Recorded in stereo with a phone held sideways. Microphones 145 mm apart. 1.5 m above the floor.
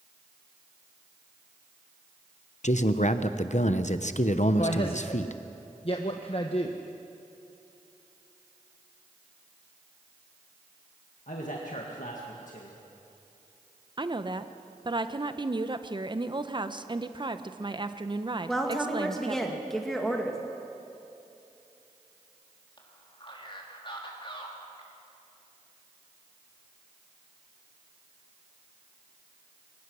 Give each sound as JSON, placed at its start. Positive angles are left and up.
{"t": 2.6, "sound": "a man speaking", "side_deg": 55, "distance_m": 0.8}
{"t": 4.6, "sound": "a man speaking", "side_deg": 45, "distance_m": 1.0}
{"t": 11.3, "sound": "a man speaking", "side_deg": 65, "distance_m": 1.9}
{"t": 14.0, "sound": "a woman speaking", "side_deg": -35, "distance_m": 0.8}
{"t": 18.5, "sound": "a woman speaking", "side_deg": 0, "distance_m": 2.5}
{"t": 22.8, "sound": "a man speaking", "side_deg": 35, "distance_m": 3.5}